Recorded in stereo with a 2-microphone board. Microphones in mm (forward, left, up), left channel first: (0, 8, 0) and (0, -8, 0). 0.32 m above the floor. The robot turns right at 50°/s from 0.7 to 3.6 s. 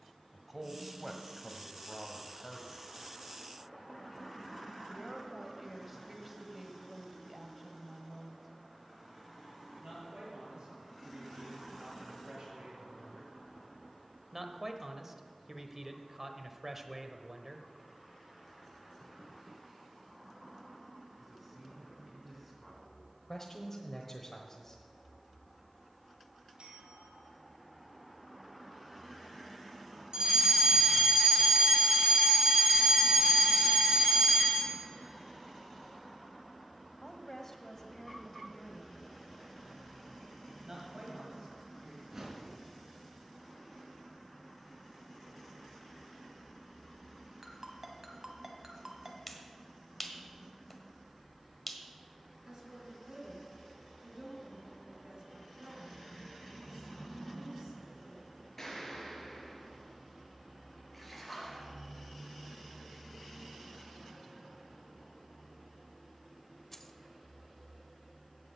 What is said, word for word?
A cold sweat covered the brow of Carter. The rarefied air scarcely gave play to the action in my lungs. Not quite honest, he repeated, caught in a fresh wave of wonder. Not quite honest, he repeated, caught in a fresh wave of wonder. Does it seem indescribable? Questions and exercises. All the rest was apparently delirium. Not quite honest, he repeated. As for delirium, I don't know if that's the problem. It's hallucinating.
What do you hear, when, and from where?
0.3 s a man speaking: 5° right, 1.3 m; by 2.8 s 100° left, 1.3 m
4.9 s a woman speaking: 5° right (ahead or behind), 1.5 m
9.8 s a man speaking: 80° right, 5.5 m
14.3 s a man speaking: 20° right (ahead or behind), 1.0 m
21.2 s a man speaking: 5° right (ahead or behind), 3 m
23.3 s a man speaking: 25° left (ahead or behind), 1.1 m
26.6 s a bell: 80° right, 1.9 m
30.1 s a fire alarm: 55° right (ahead or behind), 3 m
37.0 s a woman speaking: 30° left (ahead or behind), 1.4 m
40.6 s a man speaking: 40° right (ahead or behind), 1.7 m
42.0 s a whoosh: 30° right (ahead or behind), 3.5 m
47.4 s a ringtone: 25° right (ahead or behind), 1.5 m
49.3 s a finger snap: 5° right (ahead or behind), 1.4 m
52.5 s a woman speaking: 50° right (ahead or behind), 4 m
58.6 s an explosion: 10° left (ahead or behind), 4.5 m
60.9 s a splash: 5° right (ahead or behind), 3 m
66.7 s keys jangling: 20° left (ahead or behind), 0.7 m